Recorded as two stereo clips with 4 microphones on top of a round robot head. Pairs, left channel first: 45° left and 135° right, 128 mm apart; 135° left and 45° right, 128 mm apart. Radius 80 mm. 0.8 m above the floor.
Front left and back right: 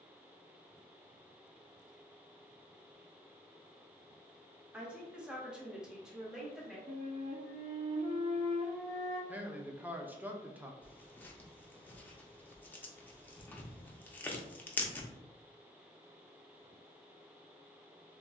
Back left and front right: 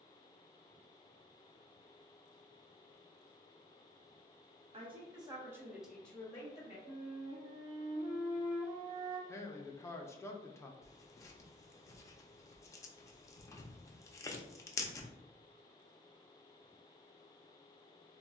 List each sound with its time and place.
4.7 s a woman speaking: 55° right, 1.2 m; by 6.8 s 135° left, 1.0 m
6.9 s a flute: 95° right, 0.9 m
9.3 s a man speaking: 165° left, 0.5 m
10.8 s tearing paper: 105° left, 0.6 m